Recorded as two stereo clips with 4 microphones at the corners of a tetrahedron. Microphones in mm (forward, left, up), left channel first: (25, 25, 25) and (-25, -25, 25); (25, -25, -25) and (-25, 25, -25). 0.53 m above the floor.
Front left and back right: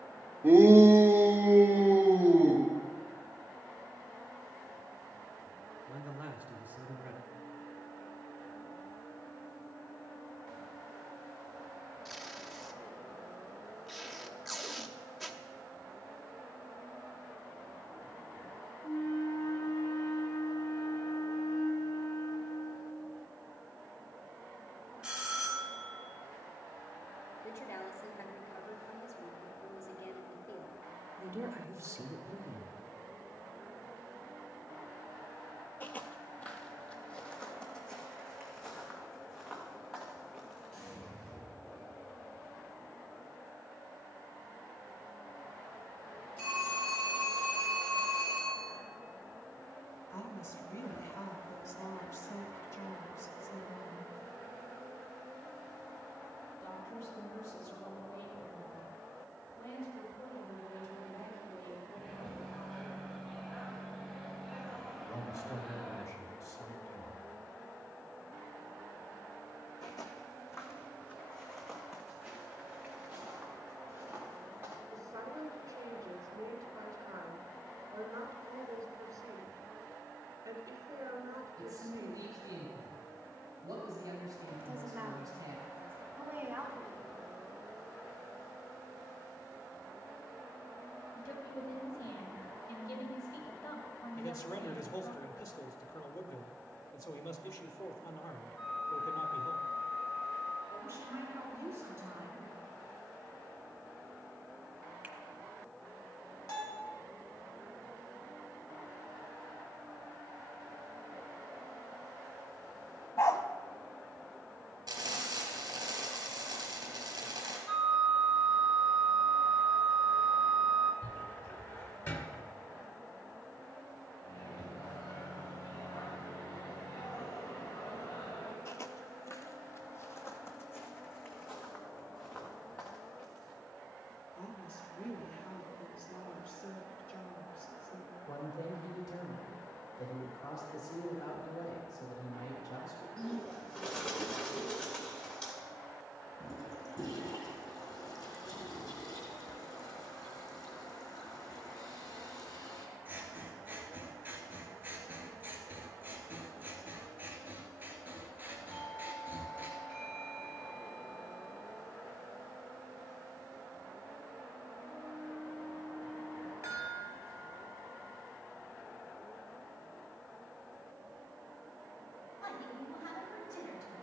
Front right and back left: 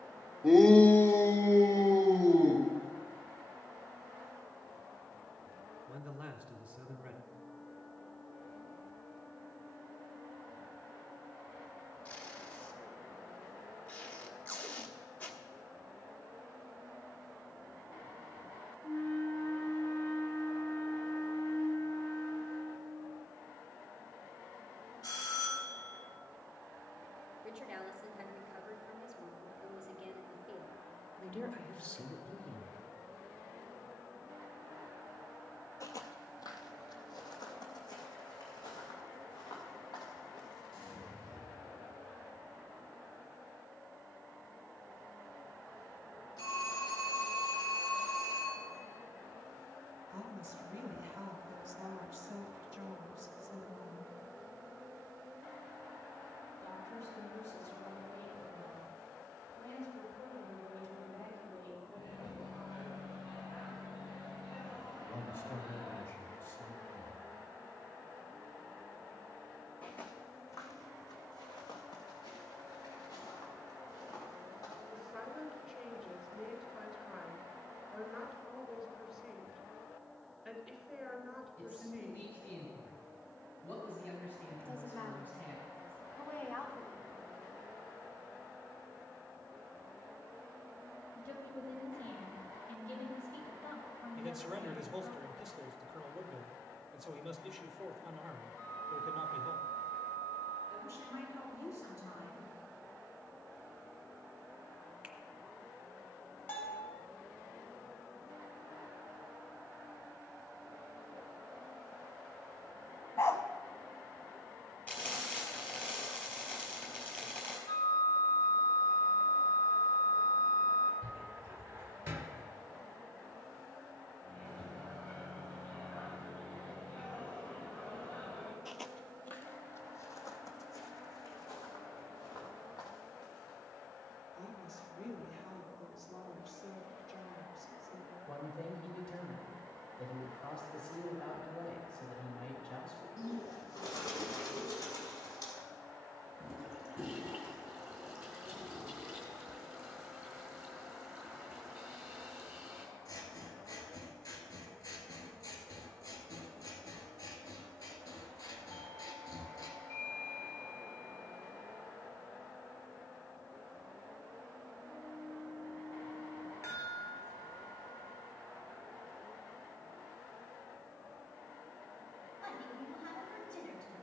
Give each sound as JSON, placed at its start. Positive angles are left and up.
{"t": 0.4, "sound": "a shout", "azimuth_deg": -155, "distance_m": 0.7}
{"t": 5.9, "sound": "a man speaking", "azimuth_deg": -175, "distance_m": 1.1}
{"t": 7.2, "sound": "a flute", "azimuth_deg": 15, "distance_m": 4.5}
{"t": 12.1, "sound": "tape being pulled", "azimuth_deg": -40, "distance_m": 0.9}
{"t": 18.8, "sound": "a flute", "azimuth_deg": 10, "distance_m": 1.6}
{"t": 25.0, "sound": "a bell", "azimuth_deg": -60, "distance_m": 2.5}
{"t": 27.4, "sound": "a woman speaking", "azimuth_deg": 60, "distance_m": 1.1}
{"t": 31.2, "sound": "a man speaking", "azimuth_deg": -110, "distance_m": 1.0}
{"t": 35.8, "sound": "footsteps", "azimuth_deg": -15, "distance_m": 0.9}
{"t": 40.7, "sound": "an explosion", "azimuth_deg": -40, "distance_m": 5.0}
{"t": 46.4, "sound": "a phone ringing", "azimuth_deg": -20, "distance_m": 6.0}
{"t": 50.1, "sound": "a woman speaking", "azimuth_deg": 65, "distance_m": 1.5}
{"t": 56.6, "sound": "a woman speaking", "azimuth_deg": 5, "distance_m": 6.0}
{"t": 61.9, "sound": "a microwave", "azimuth_deg": -40, "distance_m": 2.5}
{"t": 65.1, "sound": "a man speaking", "azimuth_deg": 5, "distance_m": 2.0}
{"t": 69.8, "sound": "footsteps", "azimuth_deg": 25, "distance_m": 1.7}
{"t": 74.9, "sound": "a woman speaking", "azimuth_deg": -135, "distance_m": 2.0}
{"t": 81.6, "sound": "a man speaking", "azimuth_deg": -110, "distance_m": 3.5}
{"t": 84.6, "sound": "a woman speaking", "azimuth_deg": -100, "distance_m": 1.5}
{"t": 91.2, "sound": "a woman speaking", "azimuth_deg": 15, "distance_m": 2.5}
{"t": 94.2, "sound": "a man speaking", "azimuth_deg": 55, "distance_m": 1.1}
{"t": 98.6, "sound": "a flute", "azimuth_deg": -10, "distance_m": 6.0}
{"t": 100.7, "sound": "a woman speaking", "azimuth_deg": -80, "distance_m": 5.5}
{"t": 105.0, "sound": "a finger snap", "azimuth_deg": -165, "distance_m": 1.0}
{"t": 106.5, "sound": "a bell", "azimuth_deg": 20, "distance_m": 2.0}
{"t": 113.2, "sound": "a dog barking", "azimuth_deg": 5, "distance_m": 0.8}
{"t": 114.9, "sound": "frying", "azimuth_deg": -115, "distance_m": 3.0}
{"t": 117.7, "sound": "a flute", "azimuth_deg": -45, "distance_m": 1.1}
{"t": 121.0, "sound": "a cupboard door", "azimuth_deg": 85, "distance_m": 1.0}
{"t": 124.2, "sound": "a microwave", "azimuth_deg": 20, "distance_m": 2.5}
{"t": 128.7, "sound": "footsteps", "azimuth_deg": 55, "distance_m": 0.6}
{"t": 134.3, "sound": "a woman speaking", "azimuth_deg": 35, "distance_m": 1.1}
{"t": 138.3, "sound": "a man speaking", "azimuth_deg": 30, "distance_m": 1.7}
{"t": 143.2, "sound": "a bird", "azimuth_deg": -30, "distance_m": 2.5}
{"t": 146.4, "sound": "a toilet flushing", "azimuth_deg": 55, "distance_m": 4.0}
{"t": 153.1, "sound": "scissors", "azimuth_deg": -75, "distance_m": 1.8}
{"t": 158.7, "sound": "a doorbell", "azimuth_deg": -30, "distance_m": 2.0}
{"t": 164.8, "sound": "a flute", "azimuth_deg": -10, "distance_m": 5.5}
{"t": 166.6, "sound": "a chime", "azimuth_deg": -90, "distance_m": 3.0}
{"t": 172.4, "sound": "a woman speaking", "azimuth_deg": 25, "distance_m": 3.5}